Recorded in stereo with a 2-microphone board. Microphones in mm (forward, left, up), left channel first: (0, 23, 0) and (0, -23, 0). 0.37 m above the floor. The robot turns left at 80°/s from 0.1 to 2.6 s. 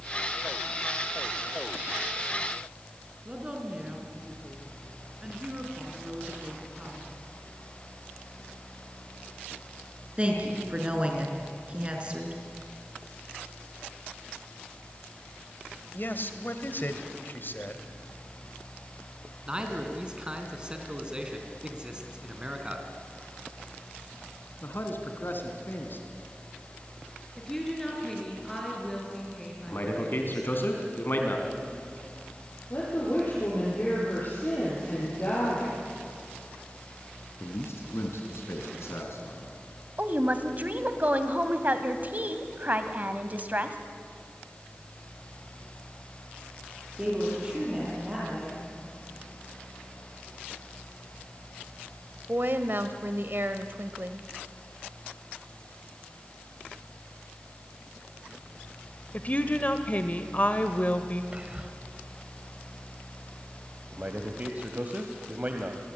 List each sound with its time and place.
3.2 s a woman speaking: 25° right (ahead or behind), 4.5 m
10.2 s a woman speaking: 25° right (ahead or behind), 4.5 m
15.9 s a man speaking: 50° left (ahead or behind), 2 m
19.5 s a man speaking: 20° right (ahead or behind), 3.5 m
24.6 s a man speaking: 50° left (ahead or behind), 3.5 m
27.4 s a woman speaking: 10° left (ahead or behind), 6 m
29.7 s a man speaking: 50° left (ahead or behind), 4 m
32.7 s a woman speaking: 40° left (ahead or behind), 7.5 m
37.4 s a man speaking: 70° left (ahead or behind), 4 m
40.0 s a woman speaking: 40° right (ahead or behind), 1.9 m
47.0 s a woman speaking: 20° right (ahead or behind), 9.5 m
52.3 s a woman speaking: 50° right (ahead or behind), 1.2 m
59.1 s a woman speaking: 35° left (ahead or behind), 1.2 m
61.3 s whispering: 25° right (ahead or behind), 1.7 m
63.9 s a man speaking: 35° right (ahead or behind), 1.7 m